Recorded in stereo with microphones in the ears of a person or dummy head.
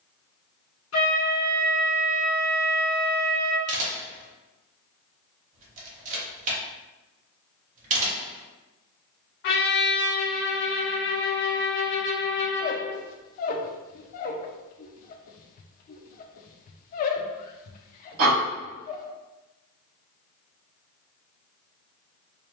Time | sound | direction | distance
0.9 | a flute | 75° left (ahead or behind) | 1.4 m
3.7 | a camera shutter | 45° right (ahead or behind) | 1.1 m
9.4 | a trumpet | 55° left (ahead or behind) | 1.7 m
12.6 | a squeak | 50° left (ahead or behind) | 0.6 m
18.2 | breathing | 55° right (ahead or behind) | 1.2 m